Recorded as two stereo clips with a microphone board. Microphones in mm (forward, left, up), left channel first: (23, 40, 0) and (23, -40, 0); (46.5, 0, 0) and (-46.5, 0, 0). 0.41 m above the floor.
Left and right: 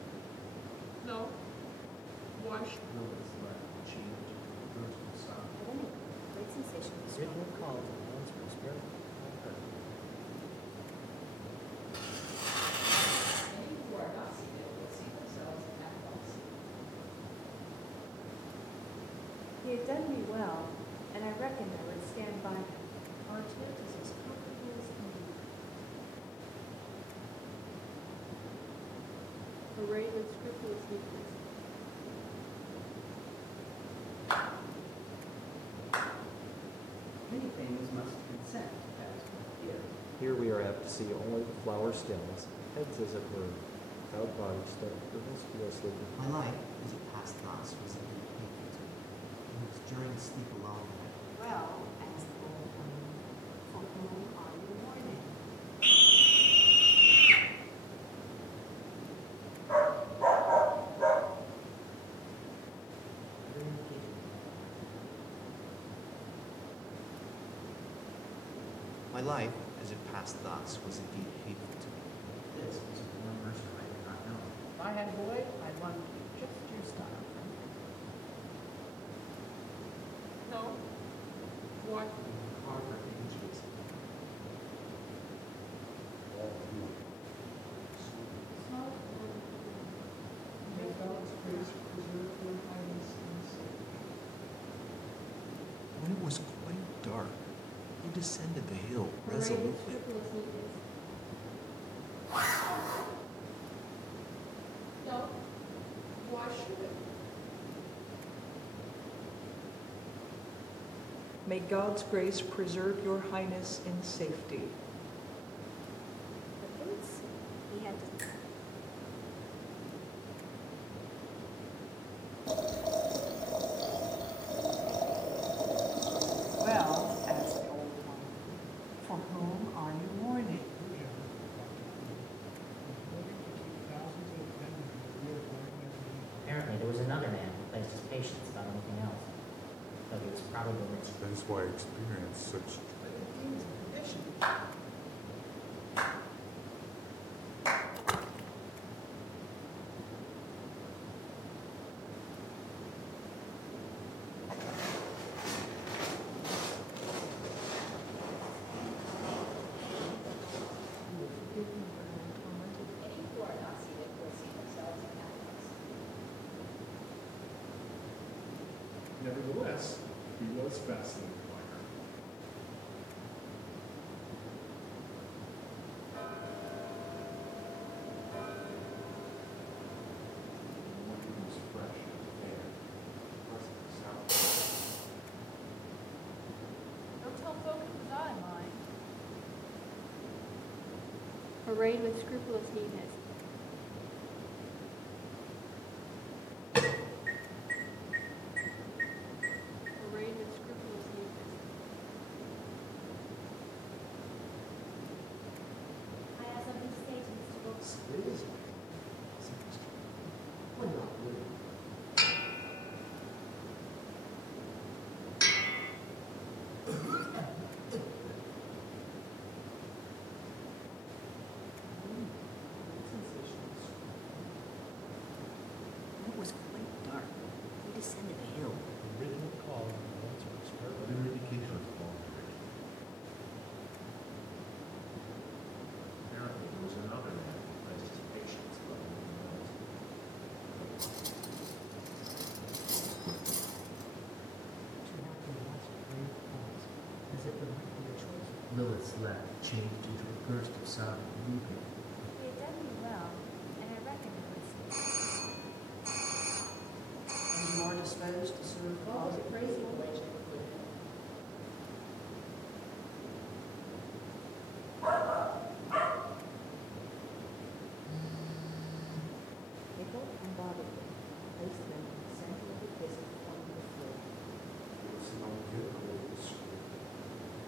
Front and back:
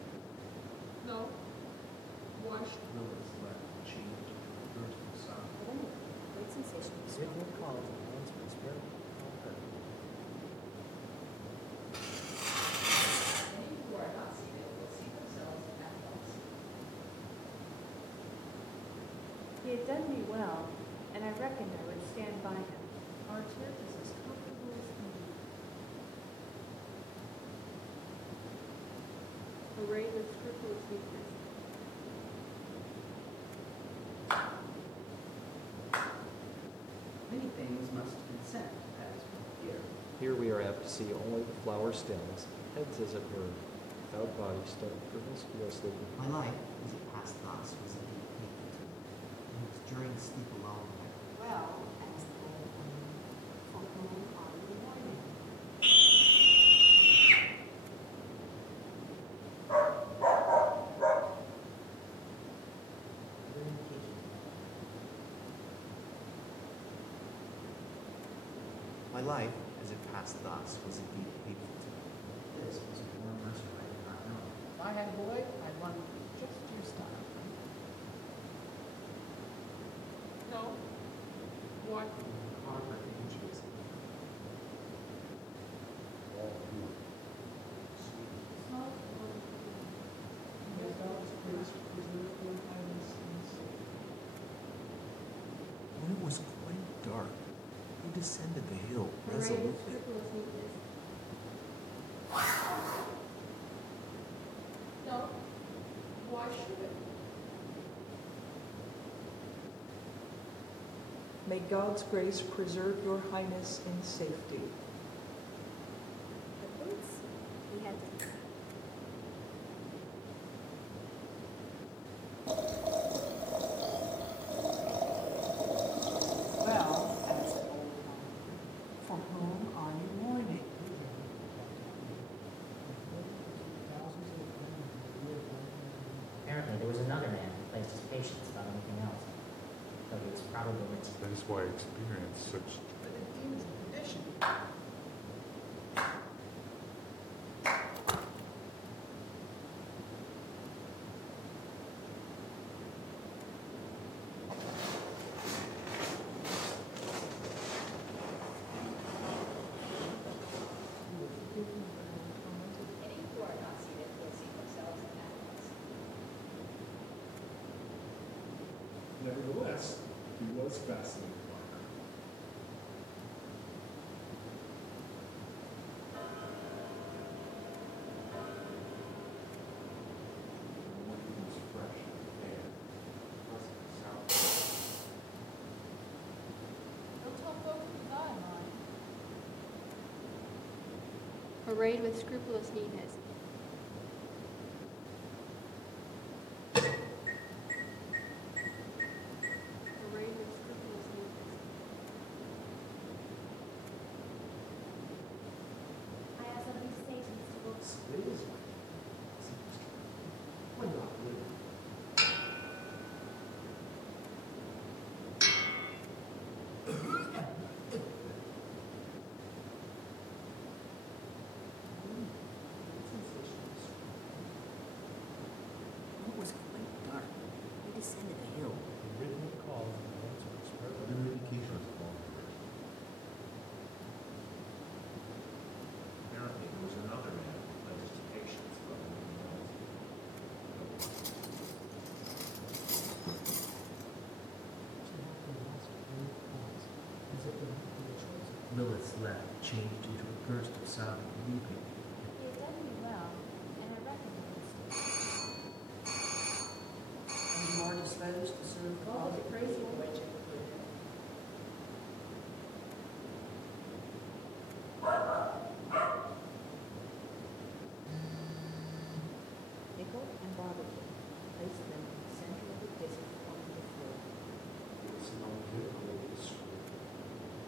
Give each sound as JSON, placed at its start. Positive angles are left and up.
{"t": 1.0, "sound": "a woman speaking", "azimuth_deg": 160, "distance_m": 2.0}
{"t": 2.9, "sound": "a man speaking", "azimuth_deg": 75, "distance_m": 1.9}
{"t": 5.6, "sound": "a woman speaking", "azimuth_deg": 150, "distance_m": 1.0}
{"t": 7.0, "sound": "a man speaking", "azimuth_deg": 40, "distance_m": 1.1}
{"t": 11.9, "sound": "tearing paper", "azimuth_deg": 95, "distance_m": 4.0}
{"t": 13.5, "sound": "a woman speaking", "azimuth_deg": 65, "distance_m": 7.0}
{"t": 19.6, "sound": "a woman speaking", "azimuth_deg": 115, "distance_m": 1.3}
{"t": 23.3, "sound": "a woman speaking", "azimuth_deg": 75, "distance_m": 2.5}
{"t": 29.8, "sound": "a woman speaking", "azimuth_deg": -55, "distance_m": 1.0}
{"t": 34.3, "sound": "a clap", "azimuth_deg": 75, "distance_m": 3.5}
{"t": 37.3, "sound": "a man speaking", "azimuth_deg": 95, "distance_m": 6.5}
{"t": 40.2, "sound": "a man speaking", "azimuth_deg": 100, "distance_m": 0.8}
{"t": 46.2, "sound": "a man speaking", "azimuth_deg": -50, "distance_m": 3.0}
{"t": 51.4, "sound": "a woman speaking", "azimuth_deg": 135, "distance_m": 3.0}
{"t": 55.8, "sound": "a scream", "azimuth_deg": 25, "distance_m": 4.5}
{"t": 59.7, "sound": "a dog barking", "azimuth_deg": 30, "distance_m": 7.5}
{"t": 63.5, "sound": "a man speaking", "azimuth_deg": 35, "distance_m": 4.5}
{"t": 69.1, "sound": "a man speaking", "azimuth_deg": 0, "distance_m": 1.0}
{"t": 72.5, "sound": "a man speaking", "azimuth_deg": 135, "distance_m": 6.0}
{"t": 74.8, "sound": "a woman speaking", "azimuth_deg": 35, "distance_m": 2.0}
{"t": 80.5, "sound": "a woman speaking", "azimuth_deg": -30, "distance_m": 1.8}
{"t": 82.2, "sound": "a woman speaking", "azimuth_deg": 55, "distance_m": 5.0}
{"t": 86.3, "sound": "a man speaking", "azimuth_deg": 115, "distance_m": 4.5}
{"t": 88.5, "sound": "a woman speaking", "azimuth_deg": 120, "distance_m": 3.0}
{"t": 90.7, "sound": "a woman speaking", "azimuth_deg": 135, "distance_m": 6.0}
{"t": 96.0, "sound": "a man speaking", "azimuth_deg": 15, "distance_m": 0.8}
{"t": 99.2, "sound": "a woman speaking", "azimuth_deg": 105, "distance_m": 6.5}
{"t": 101.1, "sound": "a zipper", "azimuth_deg": 50, "distance_m": 8.0}
{"t": 105.0, "sound": "a woman speaking", "azimuth_deg": 65, "distance_m": 8.0}
{"t": 111.5, "sound": "a woman speaking", "azimuth_deg": 10, "distance_m": 1.4}
{"t": 116.6, "sound": "a woman speaking", "azimuth_deg": 20, "distance_m": 1.2}
{"t": 118.2, "sound": "a finger snap", "azimuth_deg": 5, "distance_m": 3.0}
{"t": 122.5, "sound": "boiling", "azimuth_deg": 115, "distance_m": 1.3}
{"t": 126.6, "sound": "a woman speaking", "azimuth_deg": -10, "distance_m": 2.0}
{"t": 130.8, "sound": "a man speaking", "azimuth_deg": 160, "distance_m": 2.5}
{"t": 136.3, "sound": "a man speaking", "azimuth_deg": 40, "distance_m": 1.7}
{"t": 141.2, "sound": "a man speaking", "azimuth_deg": -60, "distance_m": 1.1}
{"t": 143.0, "sound": "a man speaking", "azimuth_deg": -40, "distance_m": 2.5}
{"t": 144.4, "sound": "a clap", "azimuth_deg": 75, "distance_m": 6.5}
{"t": 148.0, "sound": "a splash", "azimuth_deg": -170, "distance_m": 0.8}
{"t": 154.5, "sound": "footsteps", "azimuth_deg": 145, "distance_m": 4.0}
{"t": 161.1, "sound": "a woman speaking", "azimuth_deg": 30, "distance_m": 1.6}
{"t": 163.0, "sound": "a woman speaking", "azimuth_deg": 100, "distance_m": 8.0}
{"t": 169.2, "sound": "a man speaking", "azimuth_deg": 15, "distance_m": 5.0}
{"t": 176.1, "sound": "ticking", "azimuth_deg": 100, "distance_m": 5.5}
{"t": 180.8, "sound": "a man speaking", "azimuth_deg": 60, "distance_m": 8.5}
{"t": 184.3, "sound": "frying", "azimuth_deg": 100, "distance_m": 4.0}
{"t": 187.2, "sound": "a woman speaking", "azimuth_deg": 160, "distance_m": 1.7}
{"t": 191.7, "sound": "a woman speaking", "azimuth_deg": -95, "distance_m": 0.8}
{"t": 196.8, "sound": "an alarm", "azimuth_deg": 20, "distance_m": 3.0}
{"t": 200.0, "sound": "a woman speaking", "azimuth_deg": 20, "distance_m": 1.6}
{"t": 206.4, "sound": "a woman speaking", "azimuth_deg": 50, "distance_m": 8.0}
{"t": 207.8, "sound": "a man speaking", "azimuth_deg": 65, "distance_m": 4.5}
{"t": 212.2, "sound": "a bell", "azimuth_deg": 125, "distance_m": 2.0}
{"t": 216.9, "sound": "a cough", "azimuth_deg": -60, "distance_m": 2.0}
{"t": 221.9, "sound": "a woman speaking", "azimuth_deg": 25, "distance_m": 3.5}
{"t": 226.2, "sound": "a man speaking", "azimuth_deg": 155, "distance_m": 1.0}
{"t": 229.0, "sound": "a man speaking", "azimuth_deg": -145, "distance_m": 1.2}
{"t": 231.0, "sound": "a man speaking", "azimuth_deg": 25, "distance_m": 3.0}
{"t": 236.2, "sound": "a man speaking", "azimuth_deg": 70, "distance_m": 4.0}
{"t": 241.0, "sound": "cutlery clinking", "azimuth_deg": -55, "distance_m": 2.0}
{"t": 245.1, "sound": "a man speaking", "azimuth_deg": 160, "distance_m": 2.0}
{"t": 248.7, "sound": "a man speaking", "azimuth_deg": -60, "distance_m": 2.0}
{"t": 252.4, "sound": "a woman speaking", "azimuth_deg": 35, "distance_m": 1.9}
{"t": 254.9, "sound": "a doorbell", "azimuth_deg": -65, "distance_m": 1.4}
{"t": 257.5, "sound": "a woman speaking", "azimuth_deg": 115, "distance_m": 2.5}
{"t": 259.0, "sound": "a woman speaking", "azimuth_deg": 85, "distance_m": 6.5}
{"t": 265.0, "sound": "a shout", "azimuth_deg": 5, "distance_m": 4.0}
{"t": 268.1, "sound": "a phone buzzing", "azimuth_deg": 95, "distance_m": 1.8}
{"t": 270.0, "sound": "a woman speaking", "azimuth_deg": 95, "distance_m": 1.2}
{"t": 275.0, "sound": "a man speaking", "azimuth_deg": -25, "distance_m": 3.0}